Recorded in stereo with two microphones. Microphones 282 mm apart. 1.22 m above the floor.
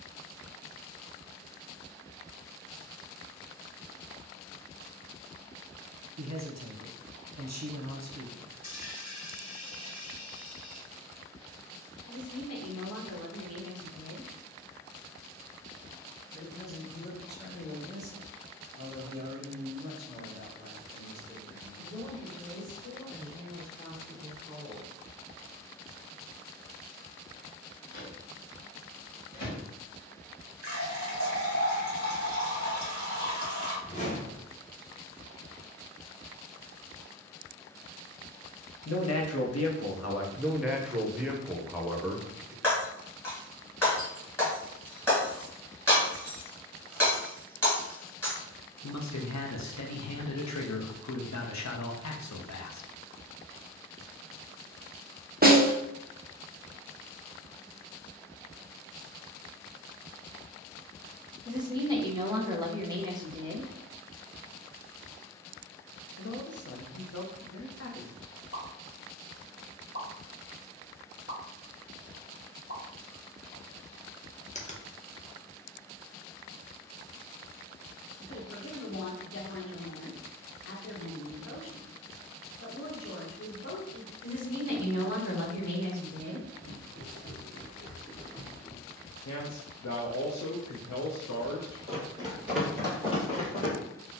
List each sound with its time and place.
6.2 s a man speaking: 65° right (ahead or behind), 0.6 m
8.6 s a dropped coin: 30° left (ahead or behind), 1.9 m
12.1 s a woman speaking: 55° left (ahead or behind), 0.8 m
16.4 s a man speaking: 35° left (ahead or behind), 1.3 m
21.8 s a woman speaking: 45° left (ahead or behind), 1.9 m
27.9 s a microwave: 65° left (ahead or behind), 1.5 m
30.6 s a running tap: 50° right (ahead or behind), 1.2 m
33.8 s a whoosh: 25° left (ahead or behind), 0.8 m
38.9 s a man speaking: 60° left (ahead or behind), 0.6 m
40.4 s a man speaking: 5° right (ahead or behind), 0.5 m
42.6 s breaking glass: 10° left (ahead or behind), 1.7 m
48.8 s a man speaking: 70° left (ahead or behind), 0.6 m
55.4 s a snare drum: 35° right (ahead or behind), 0.6 m
61.5 s a woman speaking: 15° right (ahead or behind), 0.7 m
66.2 s a man speaking: 60° left (ahead or behind), 0.6 m
68.5 s a pop: 60° left (ahead or behind), 1.1 m
74.5 s a finger snap: 25° left (ahead or behind), 0.5 m
78.2 s a woman speaking: 50° left (ahead or behind), 0.8 m
84.2 s a woman speaking: 65° left (ahead or behind), 1.2 m
86.7 s footsteps: 45° left (ahead or behind), 1.6 m; by 89.2 s 5° right (ahead or behind), 1.5 m
89.2 s a man speaking: 75° left (ahead or behind), 0.5 m
91.9 s running footsteps: 25° right (ahead or behind), 1.6 m; by 93.8 s 30° left (ahead or behind), 2.0 m